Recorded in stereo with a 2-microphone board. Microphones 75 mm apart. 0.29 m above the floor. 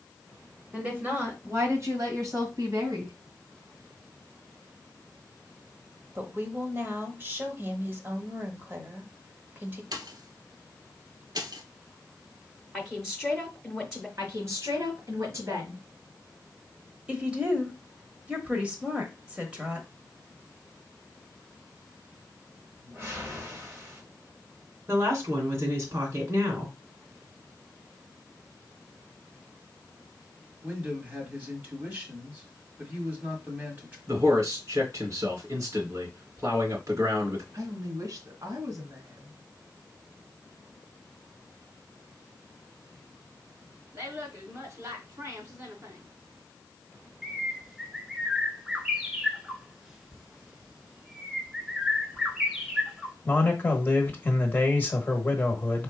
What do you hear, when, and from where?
0.7 s a woman speaking: 15° right (ahead or behind), 1.4 m; by 3.1 s 60° right (ahead or behind), 3 m
6.2 s a woman speaking: 30° right (ahead or behind), 1.1 m
9.9 s a pop: 70° right (ahead or behind), 0.8 m
12.7 s a woman speaking: 5° left (ahead or behind), 1.0 m
14.2 s a woman speaking: 45° right (ahead or behind), 3 m
17.1 s a woman speaking: 15° right (ahead or behind), 1.3 m
22.8 s a whoosh: 30° right (ahead or behind), 1.7 m
24.9 s a woman speaking: 40° right (ahead or behind), 2.5 m
30.6 s a man speaking: 20° right (ahead or behind), 1.7 m
34.1 s a man speaking: 45° right (ahead or behind), 3 m
37.5 s a woman speaking: 55° right (ahead or behind), 1.5 m
43.9 s a woman speaking: 40° right (ahead or behind), 2.5 m
47.2 s a bird: 5° right (ahead or behind), 1.0 m
53.2 s a man speaking: 25° left (ahead or behind), 1.1 m